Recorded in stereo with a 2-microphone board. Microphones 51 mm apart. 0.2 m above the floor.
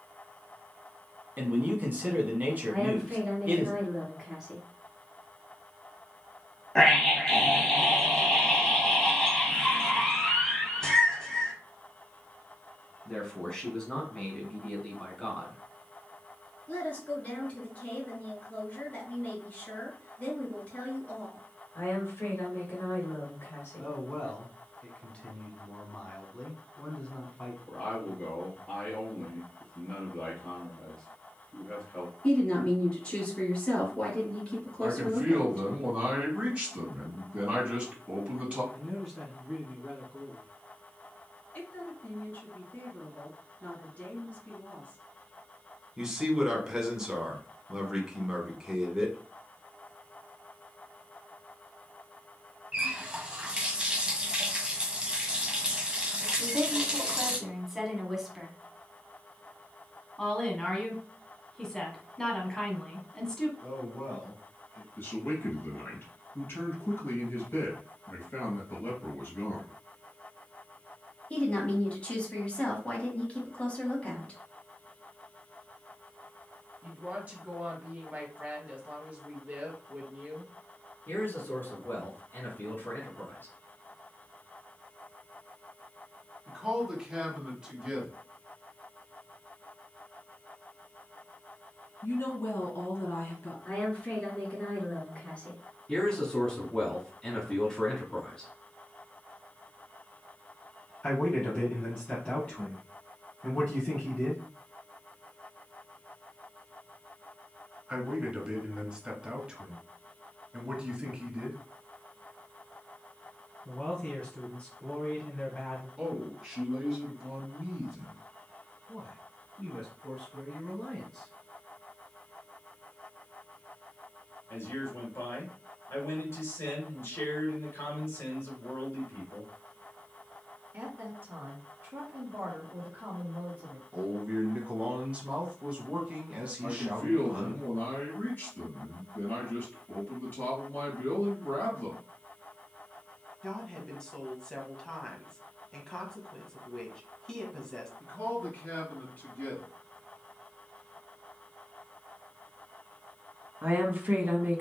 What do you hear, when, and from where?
1.4 s a man speaking: 35° right (ahead or behind), 1.5 m
2.7 s a woman speaking: 10° right (ahead or behind), 2.0 m
6.8 s a scream: 15° left (ahead or behind), 1.4 m
13.1 s a man speaking: 10° left (ahead or behind), 1.6 m
16.7 s a woman speaking: 35° left (ahead or behind), 3 m
21.8 s a woman speaking: 55° left (ahead or behind), 2.5 m
23.8 s a man speaking: 25° left (ahead or behind), 1.2 m
27.7 s a man speaking: 25° left (ahead or behind), 2.5 m
32.2 s a woman speaking: 25° left (ahead or behind), 2.5 m
34.8 s a man speaking: 25° right (ahead or behind), 1.9 m
38.7 s a man speaking: 5° right (ahead or behind), 1.7 m
41.5 s a woman speaking: 35° left (ahead or behind), 3 m
46.0 s a man speaking: 10° right (ahead or behind), 1.4 m
52.7 s a running tap: 20° right (ahead or behind), 0.9 m
56.4 s a woman speaking: centre (ahead or behind), 1.3 m
60.2 s a woman speaking: 15° left (ahead or behind), 1.3 m
63.6 s a man speaking: 25° left (ahead or behind), 1.8 m
65.0 s a man speaking: 45° left (ahead or behind), 2.5 m
71.3 s a woman speaking: 25° left (ahead or behind), 1.6 m
76.8 s a woman speaking: 30° right (ahead or behind), 1.4 m
81.1 s a man speaking: 45° left (ahead or behind), 2 m
86.5 s a man speaking: 15° right (ahead or behind), 1.6 m
92.0 s a woman speaking: 55° left (ahead or behind), 2 m
93.7 s a woman speaking: 25° left (ahead or behind), 3 m
95.9 s a man speaking: 15° left (ahead or behind), 1.1 m
101.0 s a man speaking: 30° left (ahead or behind), 1.7 m
107.9 s a man speaking: 20° right (ahead or behind), 1.6 m
113.7 s a man speaking: 25° left (ahead or behind), 1.6 m
116.0 s a man speaking: 15° right (ahead or behind), 1.1 m
118.9 s a man speaking: 10° left (ahead or behind), 2 m
124.5 s a man speaking: 60° left (ahead or behind), 2.5 m
130.7 s a woman speaking: 40° right (ahead or behind), 1.5 m
133.9 s a man speaking: 25° right (ahead or behind), 1.3 m
136.6 s a man speaking: 40° left (ahead or behind), 2.5 m
143.4 s a woman speaking: 15° left (ahead or behind), 1.0 m
148.0 s a man speaking: 35° left (ahead or behind), 3 m
153.6 s a woman speaking: 40° right (ahead or behind), 1.2 m